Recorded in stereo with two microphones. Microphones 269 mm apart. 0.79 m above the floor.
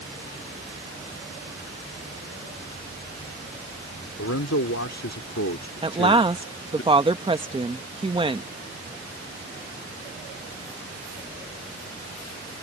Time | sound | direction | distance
4.2 | a man speaking | 75° left (ahead or behind) | ?
5.8 | a woman speaking | 20° right (ahead or behind) | ?